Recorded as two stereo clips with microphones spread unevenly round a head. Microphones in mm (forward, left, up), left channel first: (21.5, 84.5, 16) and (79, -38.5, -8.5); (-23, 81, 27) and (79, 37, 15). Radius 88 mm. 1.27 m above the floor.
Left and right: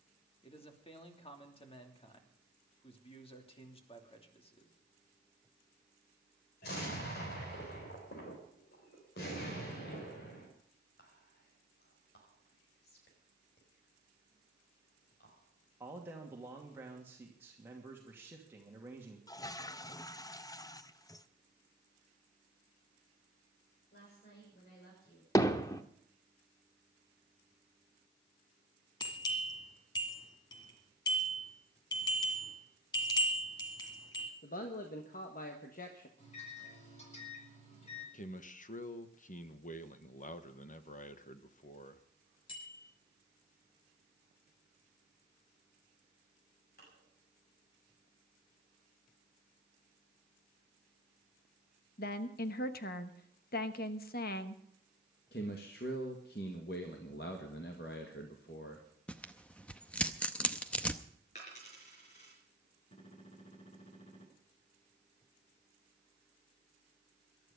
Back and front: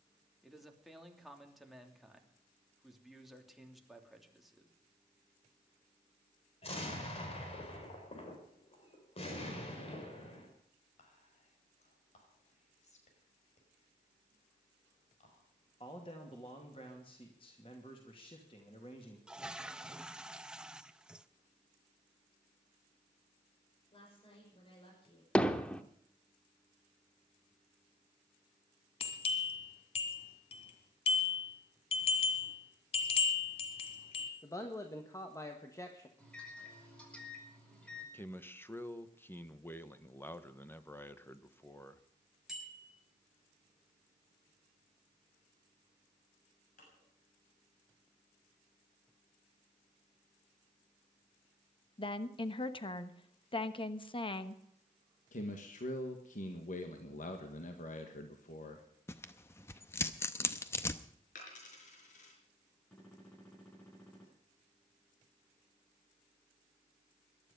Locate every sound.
0.4 s a man speaking: 65° left, 3 m
6.6 s an explosion: 125° left, 4 m
11.0 s whispering: 140° left, 5.5 m
15.8 s a man speaking: 145° right, 2.5 m
19.3 s a toilet flushing: 65° left, 0.7 m
23.9 s a woman speaking: 120° left, 6 m
25.4 s hammering: 90° left, 1.0 m
29.0 s a bell: 165° left, 1.7 m
34.4 s a man speaking: 95° left, 1.5 m
36.2 s a microwave: 75° left, 5 m
38.1 s a man speaking: 85° left, 1.3 m
42.5 s a bicycle bell: 65° left, 6 m
46.8 s dishes clattering: 160° left, 6.5 m
52.0 s a woman speaking: 115° left, 1.2 m
55.3 s a man speaking: 155° left, 1.5 m
59.1 s tearing paper: 160° left, 0.6 m
61.4 s a dropped coin: 165° left, 5 m
62.9 s a gunshot: 80° left, 8 m